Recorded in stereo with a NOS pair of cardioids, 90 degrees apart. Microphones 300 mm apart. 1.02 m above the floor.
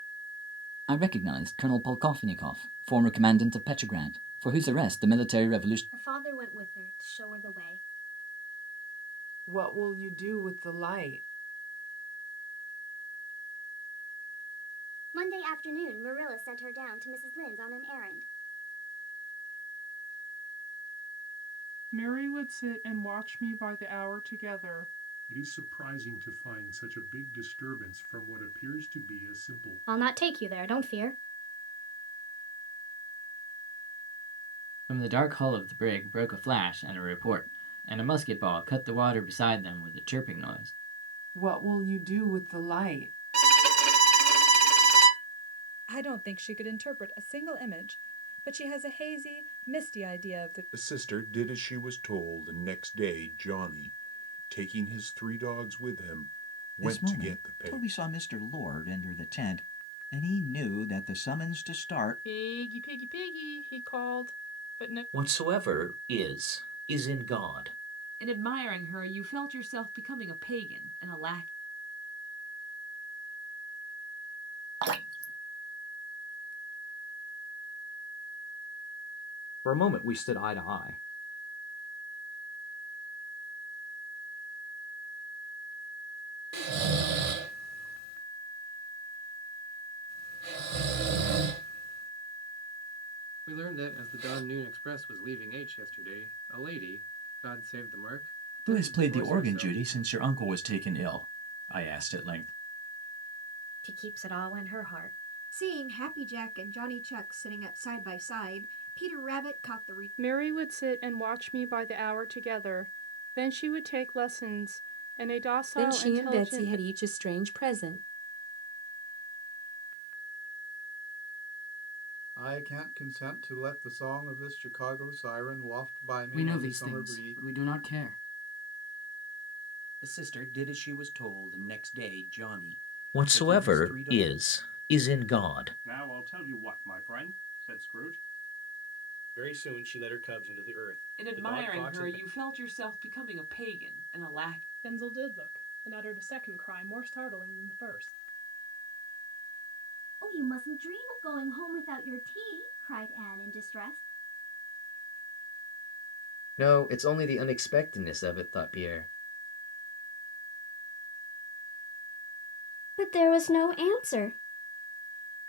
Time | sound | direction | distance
0.9 | a man speaking | 20° right | 0.7 m
5.9 | a woman speaking | 65° right | 1.4 m
9.5 | a woman speaking | 60° right | 1.2 m
15.1 | a woman speaking | 65° right | 1.0 m
21.9 | a woman speaking | 45° right | 1.1 m
25.3 | a man speaking | 65° right | 2 m
29.9 | a woman speaking | 55° right | 1.0 m
34.9 | a man speaking | 50° right | 1.3 m
41.4 | a woman speaking | 60° right | 1.5 m
43.3 | a violin | 60° right | 1.5 m
45.9 | a woman speaking | 25° right | 0.7 m
50.7 | a man speaking | 45° right | 0.8 m
56.8 | a man speaking | 35° left | 0.7 m
62.2 | a woman speaking | 65° left | 0.8 m
65.1 | a man speaking | 70° right | 1.4 m
68.2 | a woman speaking | 55° right | 1.4 m
74.8 | dripping | 55° right | 1.4 m
79.7 | a man speaking | 70° left | 0.7 m
86.5 | snoring | 65° right | 1.4 m
93.5 | a man speaking | 55° right | 1.5 m
98.7 | a man speaking | 55° right | 1.3 m
103.8 | a woman speaking | 60° right | 1.3 m
105.5 | a woman speaking | 55° right | 1.4 m
110.2 | a woman speaking | 35° right | 0.5 m
115.8 | a woman speaking | 50° right | 0.8 m
122.4 | a man speaking | 70° right | 1.5 m
126.3 | a man speaking | 70° left | 1.1 m
130.0 | a man speaking | 55° right | 1.2 m
133.1 | a man speaking | 45° left | 0.6 m
135.8 | a man speaking | 60° right | 1.6 m
139.4 | a man speaking | 70° right | 1.3 m
141.2 | a woman speaking | 65° right | 1.9 m
144.8 | a woman speaking | 55° right | 1.1 m
150.2 | a woman speaking | 45° right | 1.2 m
156.6 | a man speaking | 65° left | 0.8 m
163.0 | a woman speaking | 25° left | 0.5 m